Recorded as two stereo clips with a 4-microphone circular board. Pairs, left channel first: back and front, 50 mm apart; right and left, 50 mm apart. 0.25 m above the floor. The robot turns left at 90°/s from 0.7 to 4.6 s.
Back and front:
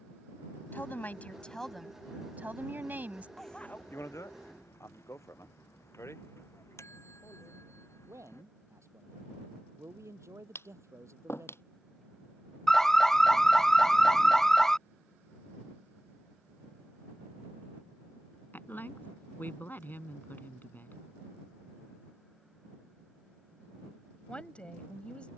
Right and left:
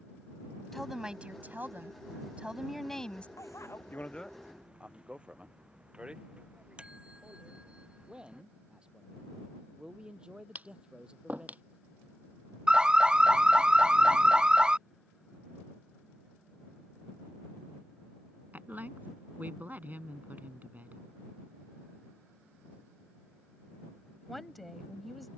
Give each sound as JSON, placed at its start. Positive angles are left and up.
{"t": 0.7, "sound": "a woman speaking", "azimuth_deg": -175}
{"t": 3.4, "sound": "a bicycle bell", "azimuth_deg": -90}
{"t": 8.1, "sound": "a man speaking", "azimuth_deg": 15}
{"t": 10.6, "sound": "tapping", "azimuth_deg": 145}
{"t": 12.7, "sound": "an alarm", "azimuth_deg": 120}
{"t": 18.5, "sound": "a woman speaking", "azimuth_deg": 135}
{"t": 24.3, "sound": "a woman speaking", "azimuth_deg": 180}